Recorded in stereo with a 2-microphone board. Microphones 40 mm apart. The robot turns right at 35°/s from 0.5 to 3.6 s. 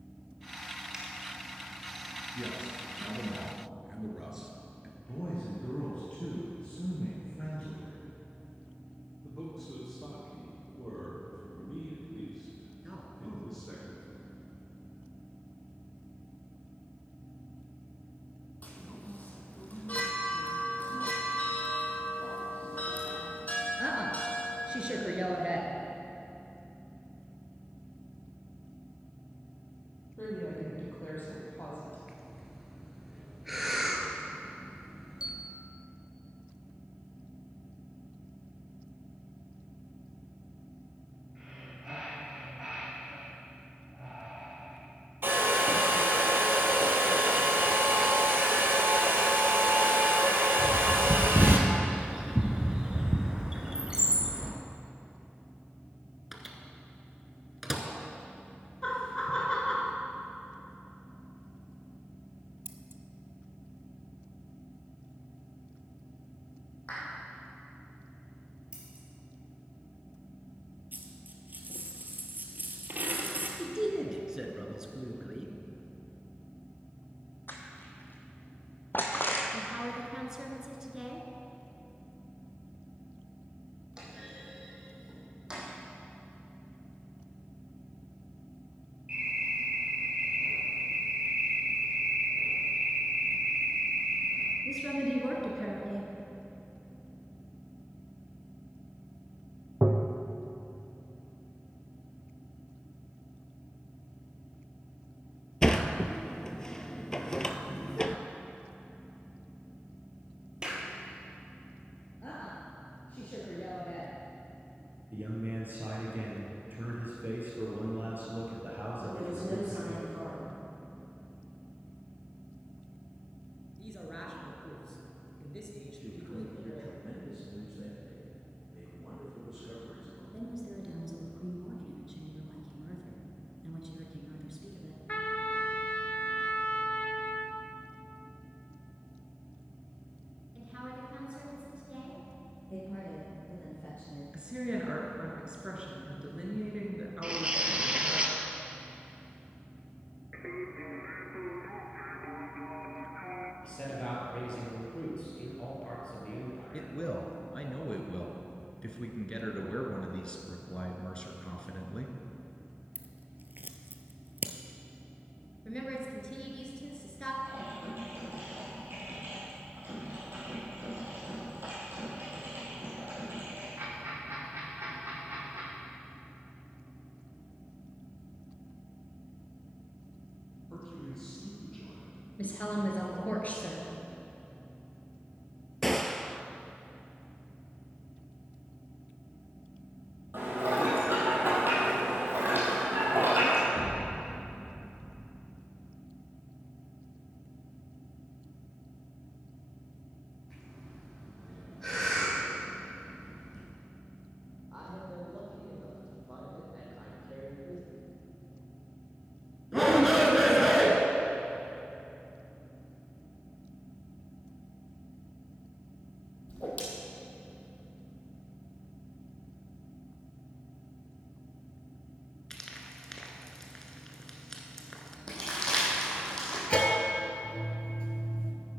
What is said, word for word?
Yes, and the Mal, and the Russ. Boys and girls, too, soon made friends with her. The books of Saki were, for me at least, no. in this second. Uh-uh. She shook her yellow head. Really, I didn't declare so positive. Said Ruggles gloomily. And how are the crown servants of today? This remedy worked apparently. The young man sighed again, turned his face for one last look at the house. There was no sign of harm. These are rational proofs. In this age, people make tremendous news that day. Make wonderful discoveries. Then was there a damsel with Queen Morgan in the chamber by King Arthur? And when she heard King Arthur speak of it, and how are the crown servants of today? They parted with an affectionate Assyrian art form expression of delineating the outward. Set about raising recruits in all parts of the empire. It will. I know it will. If we can get her to wear one of these, replied Mercer confidently. Remember its continued use to stop. Miss Helen was on the porch, sir.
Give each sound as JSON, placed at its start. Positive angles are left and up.
{"t": 0.9, "sound": "a finger snap", "side_deg": -20, "distance_m": 2.0}
{"t": 2.4, "sound": "a man speaking", "azimuth_deg": -65, "distance_m": 1.6}
{"t": 5.0, "sound": "a man speaking", "side_deg": 35, "distance_m": 2.5}
{"t": 9.2, "sound": "a man speaking", "side_deg": 5, "distance_m": 4.0}
{"t": 12.8, "sound": "a man speaking", "side_deg": -20, "distance_m": 1.7}
{"t": 18.6, "sound": "a chime", "side_deg": 40, "distance_m": 1.2}
{"t": 23.8, "sound": "a woman speaking", "side_deg": -30, "distance_m": 1.5}
{"t": 30.2, "sound": "a woman speaking", "side_deg": 55, "distance_m": 3.0}
{"t": 32.1, "sound": "breathing", "side_deg": -5, "distance_m": 1.4}
{"t": 35.2, "sound": "a bell", "side_deg": -25, "distance_m": 0.6}
{"t": 41.4, "sound": "breathing", "side_deg": -10, "distance_m": 3.5}
{"t": 45.2, "sound": "a hair dryer", "side_deg": -65, "distance_m": 1.2}
{"t": 50.6, "sound": "a bird", "side_deg": -20, "distance_m": 1.2}
{"t": 56.3, "sound": "a microwave", "side_deg": -5, "distance_m": 1.1}
{"t": 58.8, "sound": "laughter", "side_deg": 20, "distance_m": 1.4}
{"t": 62.6, "sound": "scissors", "side_deg": -65, "distance_m": 0.6}
{"t": 66.9, "sound": "a clap", "side_deg": 40, "distance_m": 3.5}
{"t": 68.7, "sound": "scissors", "side_deg": -30, "distance_m": 2.5}
{"t": 70.9, "sound": "a dropped coin", "side_deg": -50, "distance_m": 1.1}
{"t": 73.6, "sound": "a man speaking", "side_deg": -15, "distance_m": 1.1}
{"t": 77.5, "sound": "crushing", "side_deg": 60, "distance_m": 1.2}
{"t": 79.5, "sound": "a woman speaking", "side_deg": -15, "distance_m": 1.2}
{"t": 84.0, "sound": "a clunk", "side_deg": -20, "distance_m": 3.0}
{"t": 89.1, "sound": "an alarm", "side_deg": -30, "distance_m": 4.0}
{"t": 94.7, "sound": "a woman speaking", "side_deg": 0, "distance_m": 1.2}
{"t": 99.8, "sound": "tapping", "side_deg": -60, "distance_m": 1.0}
{"t": 105.6, "sound": "a sliding door", "side_deg": 15, "distance_m": 0.6}
{"t": 110.6, "sound": "a clap", "side_deg": -20, "distance_m": 1.9}
{"t": 112.2, "sound": "a woman speaking", "side_deg": 40, "distance_m": 1.7}
{"t": 115.1, "sound": "a man speaking", "side_deg": -55, "distance_m": 2.5}
{"t": 119.0, "sound": "a woman speaking", "side_deg": -65, "distance_m": 3.0}
{"t": 123.8, "sound": "a man speaking", "side_deg": 15, "distance_m": 1.6}
{"t": 126.0, "sound": "a man speaking", "side_deg": -10, "distance_m": 3.0}
{"t": 130.3, "sound": "a woman speaking", "side_deg": -10, "distance_m": 1.9}
{"t": 135.1, "sound": "a trumpet", "side_deg": 40, "distance_m": 0.7}
{"t": 140.6, "sound": "a woman speaking", "side_deg": -30, "distance_m": 1.8}
{"t": 142.7, "sound": "a woman speaking", "side_deg": 50, "distance_m": 3.0}
{"t": 144.3, "sound": "a woman speaking", "side_deg": -25, "distance_m": 1.6}
{"t": 147.2, "sound": "tearing paper", "side_deg": -30, "distance_m": 1.0}
{"t": 150.3, "sound": "singing", "side_deg": -10, "distance_m": 0.7}
{"t": 153.6, "sound": "a man speaking", "side_deg": 30, "distance_m": 3.0}
{"t": 156.7, "sound": "a man speaking", "side_deg": 25, "distance_m": 1.2}
{"t": 162.9, "sound": "scissors", "side_deg": -55, "distance_m": 0.6}
{"t": 165.7, "sound": "a woman speaking", "side_deg": 20, "distance_m": 1.5}
{"t": 167.4, "sound": "typing on a keyboard", "side_deg": -70, "distance_m": 3.5}
{"t": 173.8, "sound": "ticking", "side_deg": -80, "distance_m": 4.0}
{"t": 180.7, "sound": "a man speaking", "side_deg": 15, "distance_m": 3.0}
{"t": 182.4, "sound": "a woman speaking", "side_deg": 40, "distance_m": 1.7}
{"t": 185.8, "sound": "a gunshot", "side_deg": 5, "distance_m": 0.5}
{"t": 190.3, "sound": "dishes clattering", "side_deg": -65, "distance_m": 2.0}
{"t": 193.8, "sound": "an explosion", "side_deg": -20, "distance_m": 1.3}
{"t": 200.5, "sound": "breathing", "side_deg": 10, "distance_m": 3.5}
{"t": 204.7, "sound": "a man speaking", "side_deg": -20, "distance_m": 4.0}
{"t": 209.7, "sound": "a shout", "side_deg": -5, "distance_m": 1.1}
{"t": 216.5, "sound": "a whoosh", "side_deg": 35, "distance_m": 2.0}
{"t": 222.5, "sound": "frying", "side_deg": 15, "distance_m": 1.2}
{"t": 225.3, "sound": "crumpling", "side_deg": 20, "distance_m": 3.0}
{"t": 226.7, "sound": "a bell", "side_deg": 30, "distance_m": 1.1}